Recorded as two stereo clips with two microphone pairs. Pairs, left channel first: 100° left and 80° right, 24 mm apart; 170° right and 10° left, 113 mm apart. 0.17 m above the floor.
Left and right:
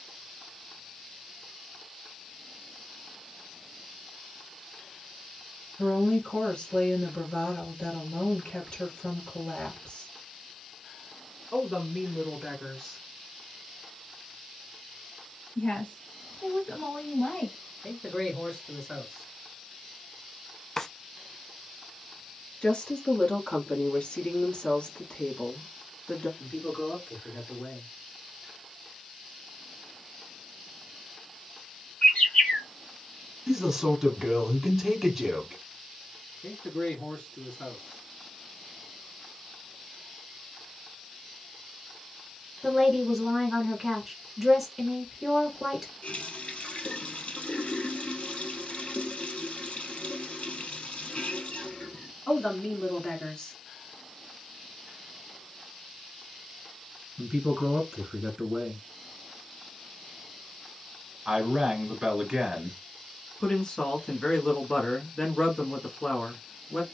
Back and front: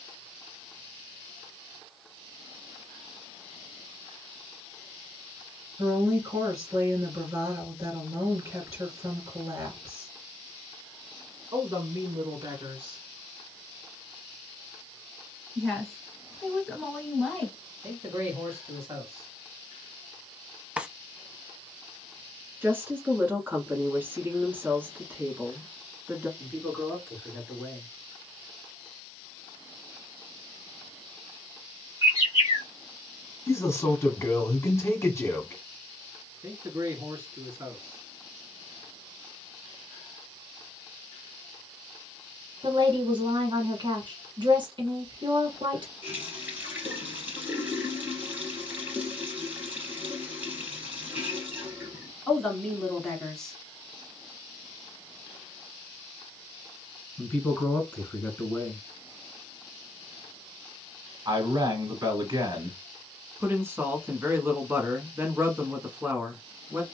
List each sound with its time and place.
5.8 s a woman speaking: 70° left, 2.5 m
11.5 s a woman speaking: 30° left, 1.8 m
15.6 s a woman speaking: 100° left, 2.5 m
17.8 s a man speaking: 25° left, 1.6 m
20.8 s a drawer: 65° left, 0.6 m
22.6 s a woman speaking: 80° left, 1.7 m
26.4 s a man speaking: 95° left, 2 m
32.0 s a bird: 70° left, 2.5 m
33.5 s a man speaking: 135° right, 1.6 m
36.4 s a man speaking: 60° left, 2.5 m
42.6 s a woman speaking: 5° left, 1.5 m
46.0 s a running tap: 85° left, 2.5 m
52.3 s a woman speaking: 110° left, 1.3 m
57.2 s a man speaking: 100° right, 2 m
61.2 s a man speaking: 15° right, 1.9 m
63.4 s a man speaking: 70° left, 1.4 m